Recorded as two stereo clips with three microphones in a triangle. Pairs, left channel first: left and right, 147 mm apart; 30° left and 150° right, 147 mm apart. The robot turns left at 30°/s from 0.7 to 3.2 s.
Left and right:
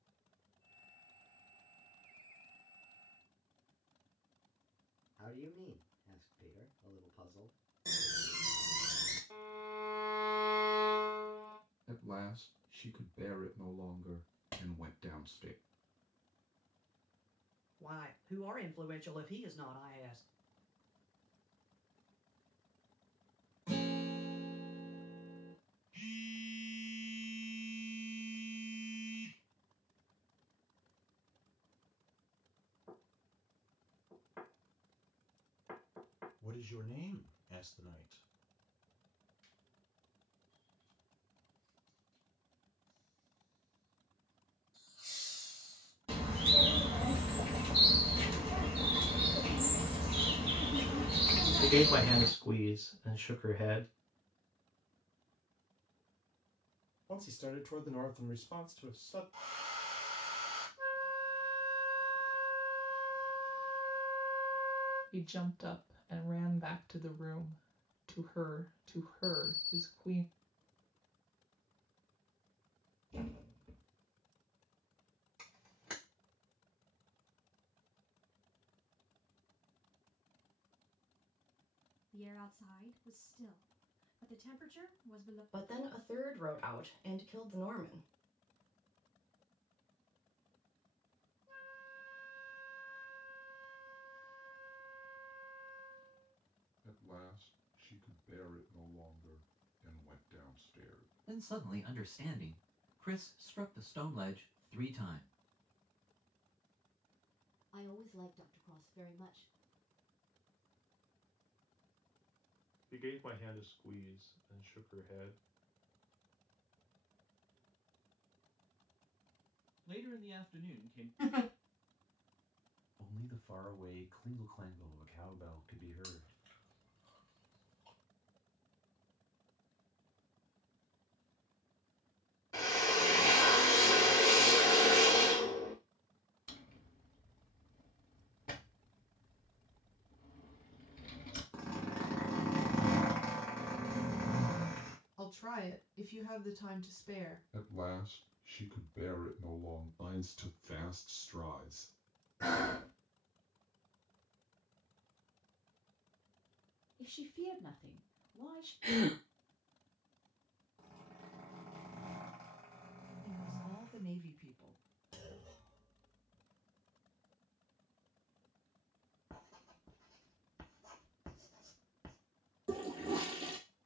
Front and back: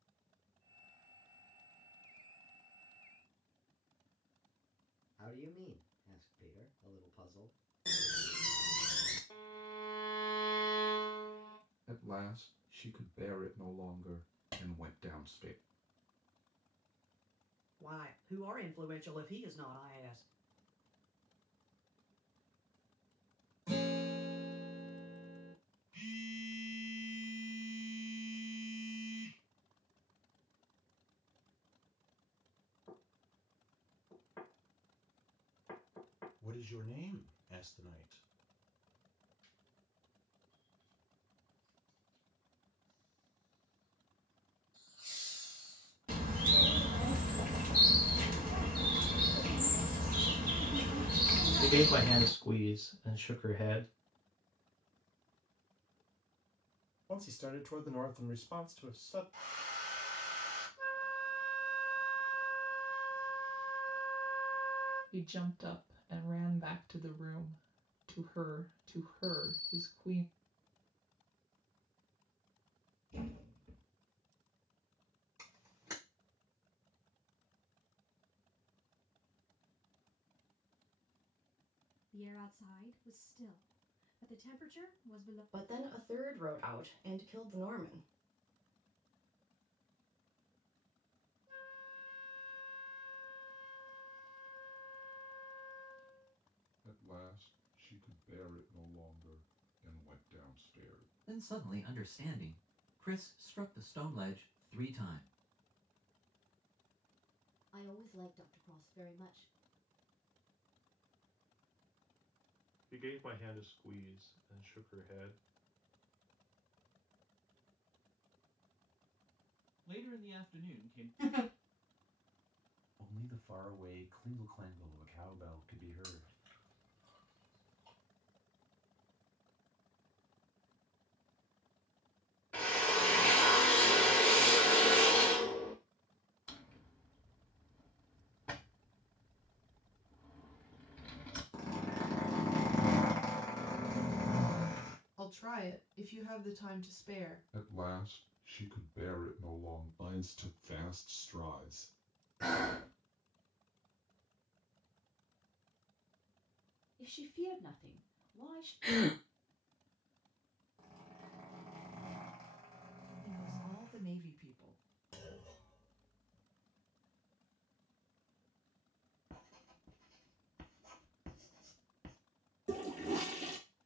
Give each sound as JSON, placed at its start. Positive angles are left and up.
{"t": 5.2, "sound": "a man speaking", "azimuth_deg": 35, "distance_m": 1.1}
{"t": 7.8, "sound": "a door slam", "azimuth_deg": -45, "distance_m": 0.6}
{"t": 9.3, "sound": "a violin", "azimuth_deg": -35, "distance_m": 0.6}
{"t": 11.9, "sound": "a man speaking", "azimuth_deg": -100, "distance_m": 1.3}
{"t": 14.5, "sound": "a clap", "azimuth_deg": 165, "distance_m": 1.0}
{"t": 17.8, "sound": "a man speaking", "azimuth_deg": 170, "distance_m": 1.0}
{"t": 23.7, "sound": "a guitar", "azimuth_deg": -145, "distance_m": 1.3}
{"t": 25.9, "sound": "a phone buzzing", "azimuth_deg": -85, "distance_m": 1.0}
{"t": 32.9, "sound": "knocking", "azimuth_deg": -25, "distance_m": 0.9}
{"t": 36.4, "sound": "a man speaking", "azimuth_deg": 65, "distance_m": 1.2}
{"t": 39.4, "sound": "laughter", "azimuth_deg": 180, "distance_m": 1.6}
{"t": 46.1, "sound": "a bird", "azimuth_deg": -135, "distance_m": 1.2}
{"t": 51.6, "sound": "a man speaking", "azimuth_deg": 30, "distance_m": 1.1}
{"t": 57.1, "sound": "a man speaking", "azimuth_deg": 110, "distance_m": 1.0}
{"t": 59.3, "sound": "a hair dryer", "azimuth_deg": -135, "distance_m": 1.0}
{"t": 60.8, "sound": "a flute", "azimuth_deg": -40, "distance_m": 1.6}
{"t": 65.1, "sound": "a woman speaking", "azimuth_deg": 175, "distance_m": 1.0}
{"t": 69.2, "sound": "an alarm", "azimuth_deg": -70, "distance_m": 1.0}
{"t": 73.1, "sound": "a thud", "azimuth_deg": -140, "distance_m": 1.1}
{"t": 75.4, "sound": "a camera shutter", "azimuth_deg": -165, "distance_m": 1.5}
{"t": 82.1, "sound": "a woman speaking", "azimuth_deg": 0, "distance_m": 0.9}
{"t": 85.5, "sound": "a woman speaking", "azimuth_deg": 165, "distance_m": 1.1}
{"t": 91.5, "sound": "a flute", "azimuth_deg": -120, "distance_m": 1.2}
{"t": 96.8, "sound": "a man speaking", "azimuth_deg": 165, "distance_m": 1.6}
{"t": 101.3, "sound": "a man speaking", "azimuth_deg": -115, "distance_m": 1.3}
{"t": 107.7, "sound": "a woman speaking", "azimuth_deg": 70, "distance_m": 1.5}
{"t": 112.9, "sound": "a man speaking", "azimuth_deg": 140, "distance_m": 0.9}
{"t": 119.9, "sound": "a man speaking", "azimuth_deg": -115, "distance_m": 1.6}
{"t": 121.2, "sound": "a giggle", "azimuth_deg": -170, "distance_m": 1.2}
{"t": 123.0, "sound": "a man speaking", "azimuth_deg": 150, "distance_m": 1.2}
{"t": 126.0, "sound": "chewing", "azimuth_deg": 170, "distance_m": 1.3}
{"t": 132.5, "sound": "a drill", "azimuth_deg": 90, "distance_m": 0.7}
{"t": 136.5, "sound": "a drawer", "azimuth_deg": 110, "distance_m": 0.6}
{"t": 141.5, "sound": "a zipper", "azimuth_deg": 15, "distance_m": 1.3}
{"t": 145.2, "sound": "a woman speaking", "azimuth_deg": 75, "distance_m": 1.5}
{"t": 147.5, "sound": "a man speaking", "azimuth_deg": 55, "distance_m": 0.9}
{"t": 150.0, "sound": "a man speaking", "azimuth_deg": -130, "distance_m": 1.4}
{"t": 152.4, "sound": "breathing", "azimuth_deg": 120, "distance_m": 0.9}
{"t": 157.0, "sound": "a woman speaking", "azimuth_deg": 60, "distance_m": 1.0}
{"t": 158.8, "sound": "a gasp", "azimuth_deg": -60, "distance_m": 0.9}
{"t": 160.8, "sound": "a zipper", "azimuth_deg": -115, "distance_m": 1.6}
{"t": 163.2, "sound": "a woman speaking", "azimuth_deg": -150, "distance_m": 0.8}
{"t": 165.1, "sound": "a clunk", "azimuth_deg": -35, "distance_m": 0.6}
{"t": 169.3, "sound": "writing", "azimuth_deg": -160, "distance_m": 0.8}
{"t": 172.7, "sound": "a toilet flushing", "azimuth_deg": -135, "distance_m": 0.6}